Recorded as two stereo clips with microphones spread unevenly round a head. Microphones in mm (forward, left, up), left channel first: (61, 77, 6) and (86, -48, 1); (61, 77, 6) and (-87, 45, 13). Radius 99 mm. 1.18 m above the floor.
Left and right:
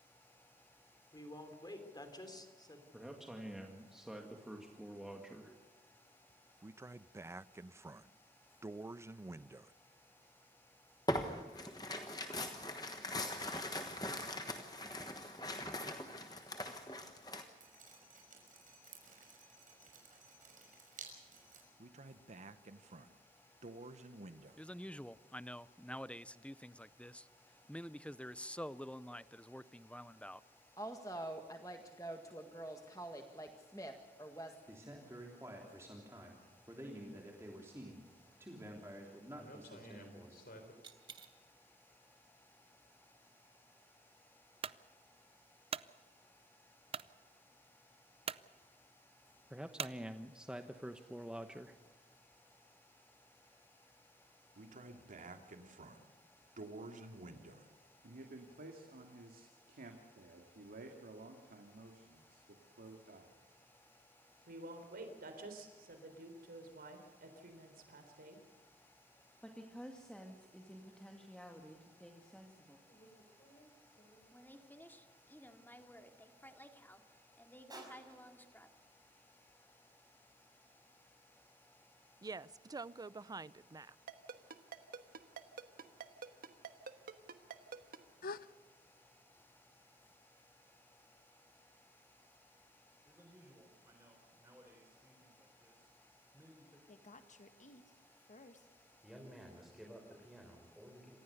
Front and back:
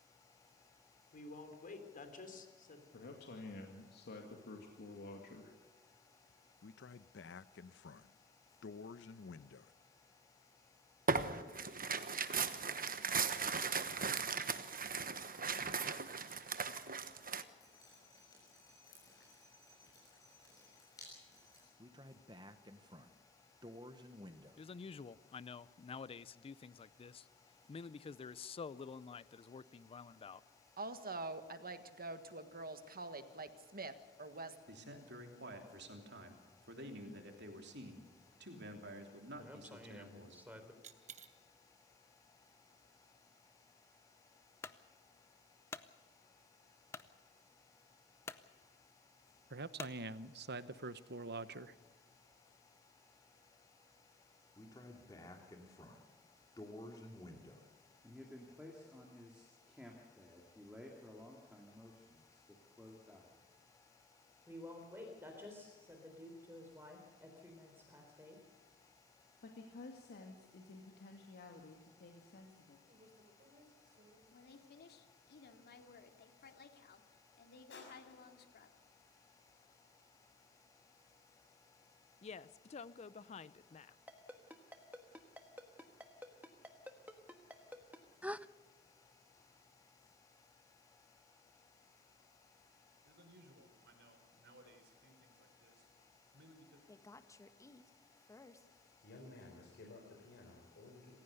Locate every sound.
1.1 s a woman speaking: 40° left, 3.5 m
2.9 s a man speaking: 5° left, 2 m
6.6 s a man speaking: 5° right, 0.7 m
11.1 s tearing paper: 170° left, 1.2 m
17.6 s dripping: 60° right, 6 m
21.8 s a man speaking: 100° right, 1.1 m
24.6 s a man speaking: 20° left, 0.6 m
30.8 s a woman speaking: 175° left, 1.6 m
34.7 s a man speaking: 155° right, 3 m
39.4 s a man speaking: 115° left, 4 m
40.8 s a dropped coin: 135° right, 0.9 m
44.6 s a clunk: 55° right, 0.5 m
49.5 s a man speaking: 165° right, 0.9 m
54.5 s a man speaking: 60° right, 2.5 m
58.0 s a man speaking: 85° right, 2 m
64.5 s a woman speaking: 90° right, 3.5 m
69.4 s a woman speaking: 20° left, 2.5 m
72.9 s a woman speaking: 155° left, 5 m
74.3 s a woman speaking: 25° left, 2.5 m
77.7 s crushing: 20° right, 5.5 m
82.2 s a woman speaking: 25° right, 0.6 m
84.1 s a ringtone: 85° right, 1.2 m
88.2 s a gasp: 110° left, 0.5 m
93.0 s a man speaking: 155° right, 4.5 m
96.9 s a woman speaking: 80° left, 1.8 m
99.0 s a man speaking: 10° left, 4 m